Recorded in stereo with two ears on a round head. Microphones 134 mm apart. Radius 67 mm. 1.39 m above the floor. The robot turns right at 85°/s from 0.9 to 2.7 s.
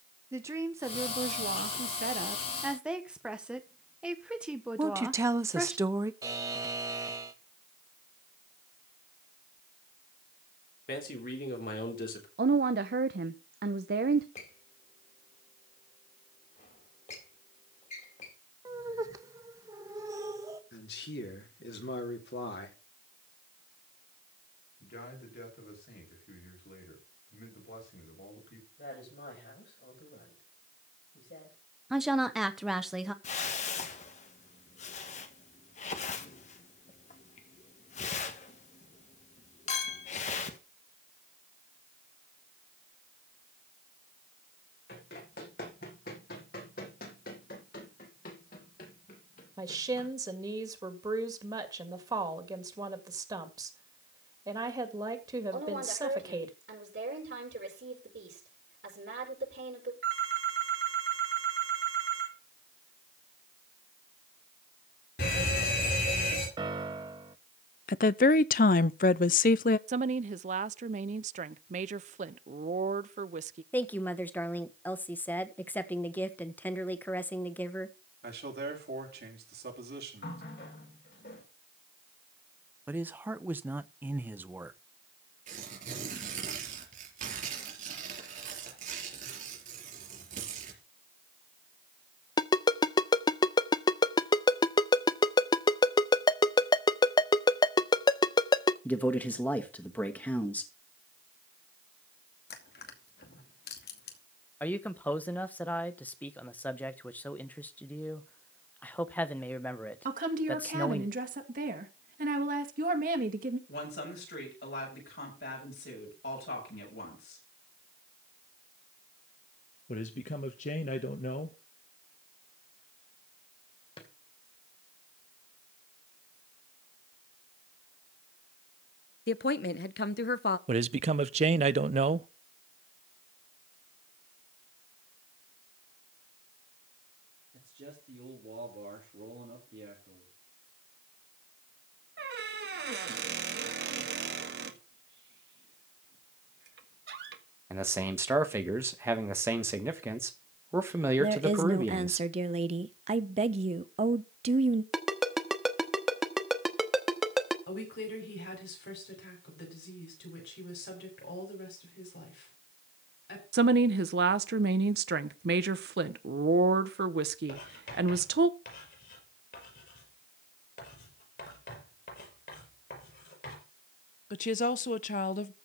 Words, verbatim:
The dreams of your bourgeois who set up, as they express it, a pretty boudoir. Won't you tell us a story? Fancy reading of my own discipline. Onuwanda heard him, and was there in... And here is my reply. He died the death of a saint a few years later, amid the blessings of all the people. That is my house on the right, he said. I shall not act rashly. My shins and knees were bruised much in the fall against one of the stumps, and I had like to have Onuwanda been suffocated. And was there in time to receive the beast, as mad with the pain of the... At that very time, Fred was safely... Summoning his last remaining strength, Major Flint roared for whiskey. Thank you, mother's darling, Elsie said, accepting the gift and tenderly caressing the giver. I shall therefore change the supposition. But his heart was not in his work. He devoted his life to the Brake Hounds. Are you composed enough, said I, to speak on the subject which so interested you? I hope heaven may remember it. I'll come to your That's cabin knowing... and dress up there, and I will ask your mammy to give me... Once on the street, a lively confab ensued, all talking at once. What has become of Jane, I don't know. The appointment had come through her father. What has become of Jane, I don't know. Just the old Wabash rolling up the echoes. And the same star figures, having the same significance, were familiar there to the Peruvians. There is no answer, dear lady. I beg you. Oh, do you... A week later, he had his first attack of the disease, to which he was subject all the rest of his life. Summoning his last remaining strength, Major Flint roared for whiskey and was told... But she is also a child of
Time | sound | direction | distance
0.3 | a woman speaking | 160° right | 1.2 m
4.8 | a woman speaking | 20° right (ahead or behind) | 0.9 m
6.2 | a buzzer | 25° right (ahead or behind) | 1.2 m
10.9 | a man speaking | 65° left (ahead or behind) | 3.5 m
12.4 | a woman speaking | 75° right (ahead or behind) | 0.8 m
14.3 | a squeak | 55° left (ahead or behind) | 3.5 m
18.6 | laughter | 25° right (ahead or behind) | 1.3 m
20.7 | a man speaking | 80° left | 3 m
24.8 | a man speaking | 75° left (ahead or behind) | 6 m
28.8 | a woman speaking | 75° left (ahead or behind) | 7.5 m
31.9 | a woman speaking | 5° right (ahead or behind) | 0.8 m
33.2 | a whoosh | 50° left (ahead or behind) | 1.7 m
39.7 | a clink | 45° left (ahead or behind) | 2 m
44.9 | running footsteps | 75° left (ahead or behind) | 5 m
49.6 | a woman speaking | 30° right (ahead or behind) | 1.9 m
55.5 | a woman speaking | 85° right | 5.5 m
60.0 | a phone ringing | 85° right | 5 m
65.2 | a fire alarm | 75° left (ahead or behind) | 6.5 m
66.6 | a piano | 30° right (ahead or behind) | 0.8 m
67.9 | a woman speaking | 60° left (ahead or behind) | 0.5 m
69.9 | a woman speaking | 55° right (ahead or behind) | 0.6 m
73.7 | a woman speaking | 10° left (ahead or behind) | 1.1 m
78.2 | a man speaking | 80° right | 4 m
80.2 | a running tap | 75° left (ahead or behind) | 3.5 m
82.9 | a man speaking | 10° right (ahead or behind) | 0.7 m
85.5 | tearing paper | 55° right (ahead or behind) | 4 m
92.4 | a ringtone | 25° left (ahead or behind) | 0.5 m
98.8 | a man speaking | 10° left (ahead or behind) | 1.3 m
102.5 | crushing | 80° left | 2 m
104.6 | a man speaking | 15° left (ahead or behind) | 0.9 m
110.0 | a woman speaking | 65° right (ahead or behind) | 2 m
113.7 | a woman speaking | 80° left | 7.5 m
119.9 | a man speaking | 50° left (ahead or behind) | 0.9 m
124.0 | a drawer | 40° left (ahead or behind) | 2.5 m
129.3 | a woman speaking | 75° left (ahead or behind) | 0.7 m
130.7 | a man speaking | 45° right (ahead or behind) | 0.6 m
137.5 | a man speaking | 75° right (ahead or behind) | 3.5 m
142.2 | a squeak | 80° right | 1.7 m
147.7 | a man speaking | 15° right (ahead or behind) | 1.3 m
151.2 | a woman speaking | 45° right (ahead or behind) | 0.8 m
154.9 | a ringtone | centre (ahead or behind) | 1.0 m
157.7 | a woman speaking | 80° left | 7 m
163.5 | a woman speaking | 80° right | 0.8 m
167.5 | writing | 70° left (ahead or behind) | 5.5 m
174.3 | a woman speaking | 55° left (ahead or behind) | 0.8 m